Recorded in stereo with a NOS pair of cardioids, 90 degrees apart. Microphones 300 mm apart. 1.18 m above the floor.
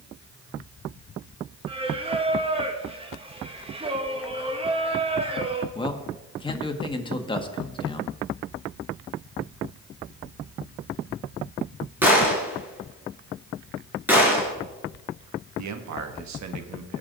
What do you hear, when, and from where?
1.7 s singing: 20° right, 1.6 m
5.8 s a man speaking: 15° left, 1.8 m
12.0 s a gunshot: 5° right, 4 m
15.6 s a man speaking: 65° right, 1.7 m